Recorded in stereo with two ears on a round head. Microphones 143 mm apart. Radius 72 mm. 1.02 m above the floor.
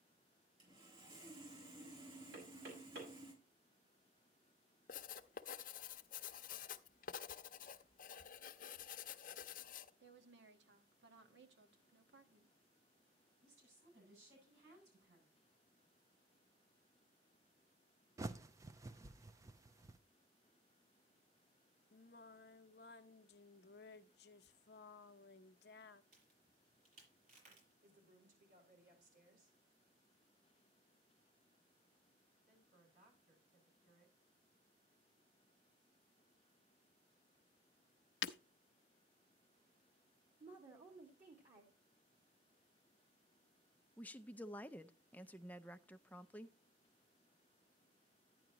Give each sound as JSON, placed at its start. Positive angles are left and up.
{"t": 0.6, "sound": "sawing", "side_deg": -30, "distance_m": 6.5}
{"t": 2.3, "sound": "knocking", "side_deg": -75, "distance_m": 6.0}
{"t": 4.9, "sound": "writing", "side_deg": 55, "distance_m": 0.6}
{"t": 10.0, "sound": "a woman speaking", "side_deg": -80, "distance_m": 1.5}
{"t": 13.4, "sound": "a woman speaking", "side_deg": -80, "distance_m": 8.5}
{"t": 18.2, "sound": "a bird", "side_deg": -20, "distance_m": 0.6}
{"t": 21.9, "sound": "singing", "side_deg": 70, "distance_m": 0.7}
{"t": 26.1, "sound": "a crack", "side_deg": -60, "distance_m": 7.0}
{"t": 27.8, "sound": "a woman speaking", "side_deg": -55, "distance_m": 3.5}
{"t": 32.5, "sound": "a woman speaking", "side_deg": -50, "distance_m": 8.0}
{"t": 38.2, "sound": "breaking glass", "side_deg": 80, "distance_m": 0.5}
{"t": 40.4, "sound": "a woman speaking", "side_deg": -45, "distance_m": 2.0}
{"t": 44.0, "sound": "a woman speaking", "side_deg": 10, "distance_m": 0.5}